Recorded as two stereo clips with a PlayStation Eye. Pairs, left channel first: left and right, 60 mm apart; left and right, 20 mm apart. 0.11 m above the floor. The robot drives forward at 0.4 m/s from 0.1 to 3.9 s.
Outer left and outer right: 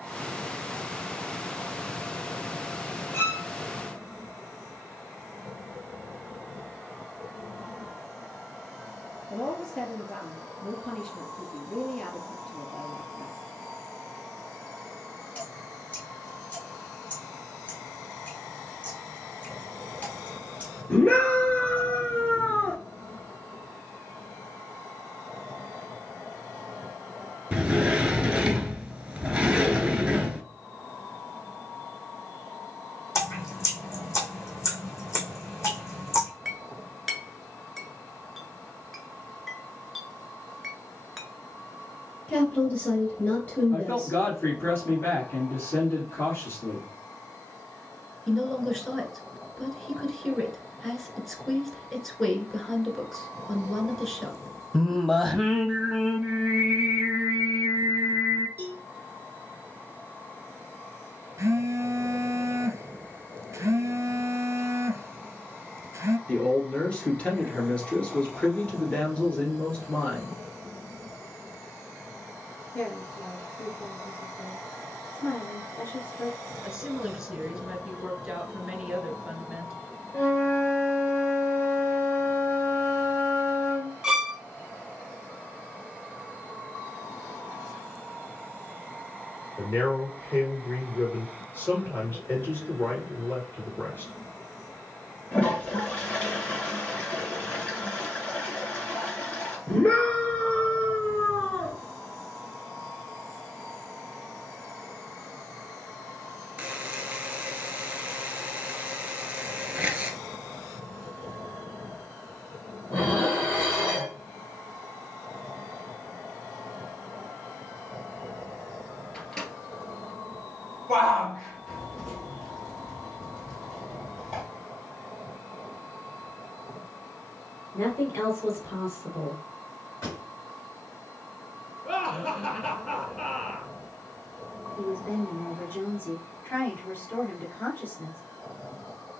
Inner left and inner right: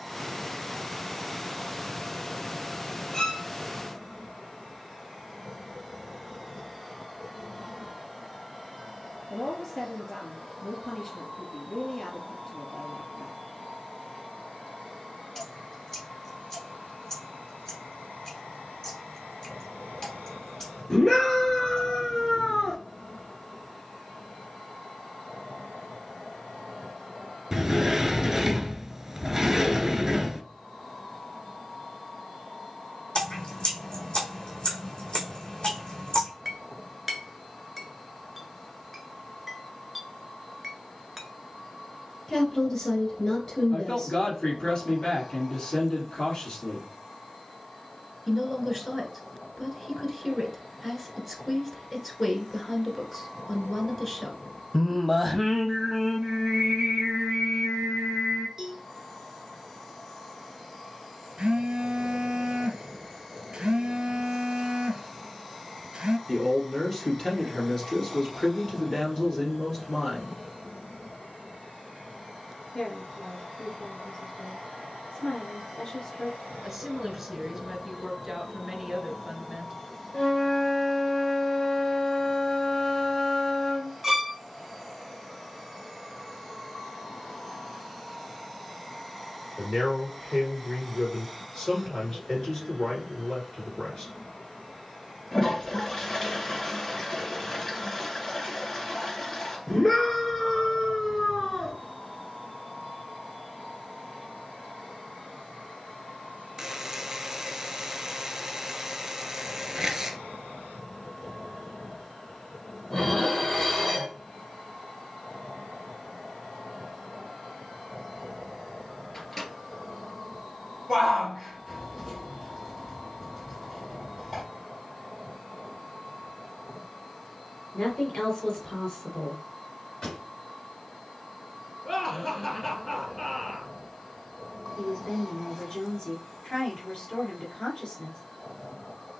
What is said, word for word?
When all was said and done, no punishment would be really adequate to a bow like that. No! Capital decided not to invest. I felt Godfrey press me back and descended cautiously. He no longer saw it, but he could hear it as it squeezed its way behind the books on one of the shelves. The old nurse who tended her mistress was privy to the damsel's inmost mind. Very slow, replied Missus Gray, smiling as she stroked. A similar series might be worked out for many other fun men. The narrow, pale green ribbon sometimes edges the right and left of the breast. No! Fuck! Nothing else was possible. He was bending over Jonesy, trying to restore him to consciousness.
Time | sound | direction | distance
3.1 | a violin | 40° left (ahead or behind) | 1.0 m
9.3 | a woman speaking | 15° left (ahead or behind) | 2.5 m
15.3 | dripping | 25° left (ahead or behind) | 2.0 m
20.9 | a scream | 25° left (ahead or behind) | 1.6 m
27.5 | a sliding door | 20° right (ahead or behind) | 0.6 m
33.1 | dripping | 55° left (ahead or behind) | 2.5 m
36.5 | a clink | centre (ahead or behind) | 1.0 m
42.3 | a woman speaking | 25° left (ahead or behind) | 1.3 m
43.7 | a man speaking | 40° left (ahead or behind) | 1.5 m
48.3 | a woman speaking | 5° left (ahead or behind) | 1.4 m
54.7 | singing | 5° left (ahead or behind) | 0.6 m
58.6 | a cowbell | 35° right (ahead or behind) | 2 m
61.4 | a phone buzzing | 55° right (ahead or behind) | 0.5 m
66.3 | a man speaking | 20° left (ahead or behind) | 1.9 m
72.7 | a woman speaking | 35° left (ahead or behind) | 1.5 m
76.6 | a woman speaking | 15° right (ahead or behind) | 1.1 m
80.1 | a flute | 45° left (ahead or behind) | 1.9 m
84.0 | a violin | 15° right (ahead or behind) | 0.8 m
89.6 | a man speaking | 35° left (ahead or behind) | 2 m
95.3 | a toilet flushing | 25° left (ahead or behind) | 1.7 m
99.7 | a scream | 25° left (ahead or behind) | 1.4 m
106.6 | a buzzer | 25° right (ahead or behind) | 0.7 m
112.9 | dishes clattering | 35° left (ahead or behind) | 2.5 m
119.1 | a microwave | 15° left (ahead or behind) | 2 m
120.9 | a shout | 5° right (ahead or behind) | 2.5 m
127.7 | a woman speaking | 50° left (ahead or behind) | 2.0 m
130.0 | a pop | 55° left (ahead or behind) | 2.5 m
131.8 | laughter | 15° left (ahead or behind) | 1.9 m
134.8 | a woman speaking | 40° left (ahead or behind) | 1.8 m